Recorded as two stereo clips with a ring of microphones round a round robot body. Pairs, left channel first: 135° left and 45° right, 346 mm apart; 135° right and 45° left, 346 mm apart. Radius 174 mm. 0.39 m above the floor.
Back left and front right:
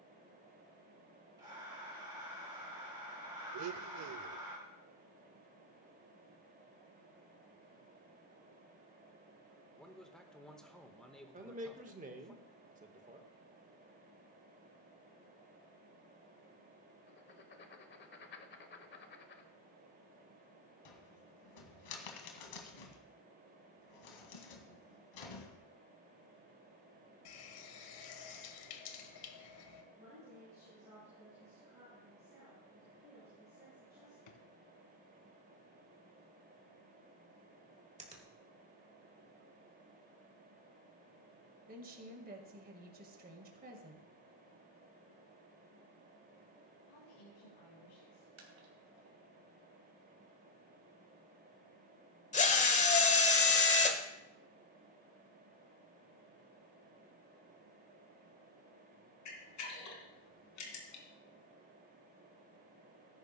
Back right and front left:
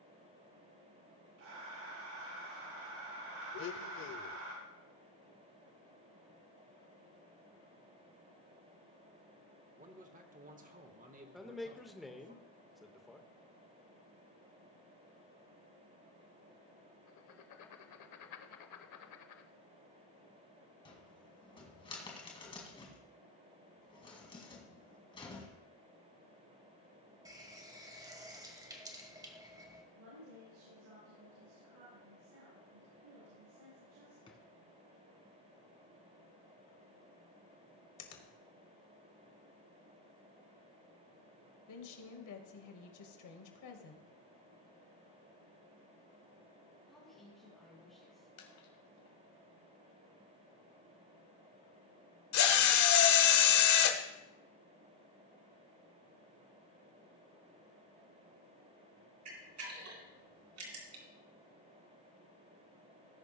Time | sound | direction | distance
1.4 | breathing | 35° left | 6 m
3.5 | a blender | 85° right | 0.6 m
9.8 | a man speaking | 50° left | 1.0 m
11.3 | a man speaking | 45° right | 1.1 m
17.1 | writing | 165° right | 1.0 m
20.9 | a cupboard door | 150° left | 2 m
27.2 | a running tap | 125° left | 1.3 m
29.9 | a woman speaking | 35° left | 7.5 m
34.3 | a drawer | 150° left | 1.7 m
38.0 | a finger snap | 115° right | 1.9 m
41.7 | a woman speaking | 105° right | 1.6 m
46.9 | a woman speaking | 135° left | 3.5 m
48.4 | a splash | 95° right | 2.5 m
52.3 | a drill | 160° right | 1.2 m
59.2 | a camera shutter | 90° left | 3 m